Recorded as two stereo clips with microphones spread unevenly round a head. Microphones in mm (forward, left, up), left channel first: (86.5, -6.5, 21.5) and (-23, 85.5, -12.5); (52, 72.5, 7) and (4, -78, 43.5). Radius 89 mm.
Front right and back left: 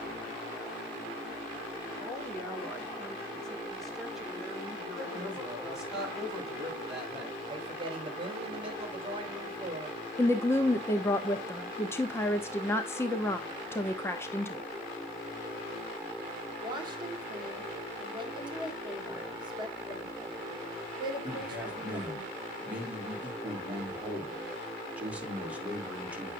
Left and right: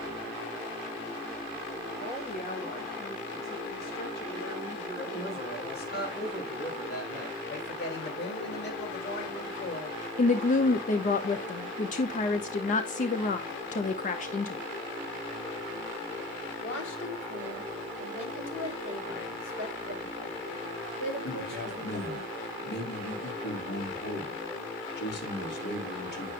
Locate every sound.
2.0 s a woman speaking: 25° left, 2 m; by 6.0 s 60° left, 4 m
5.0 s a man speaking: 55° left, 5 m
7.5 s a man speaking: 90° left, 3 m
10.2 s a woman speaking: 35° left, 0.8 m
16.6 s a woman speaking: 80° left, 3.5 m
21.2 s a man speaking: 55° left, 3 m